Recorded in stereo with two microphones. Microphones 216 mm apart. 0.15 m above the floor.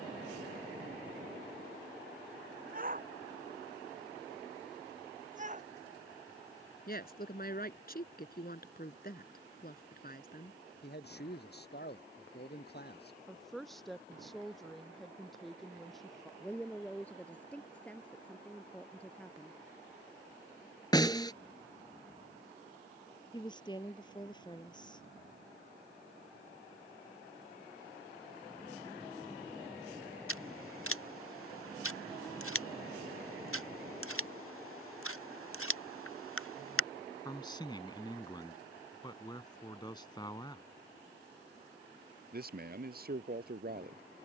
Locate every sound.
2.7 s a shout: 40° right (ahead or behind); by 5.7 s 35° right (ahead or behind)
6.9 s a woman speaking: 45° left (ahead or behind)
10.8 s a man speaking: 50° left (ahead or behind)
13.3 s a woman speaking: centre (ahead or behind)
16.4 s a woman speaking: 5° left (ahead or behind)
20.9 s a snare drum: 20° left (ahead or behind)
23.3 s a woman speaking: 20° left (ahead or behind)
30.3 s scissors: 80° left
37.2 s a man speaking: 20° left (ahead or behind)
42.3 s a man speaking: 45° right (ahead or behind)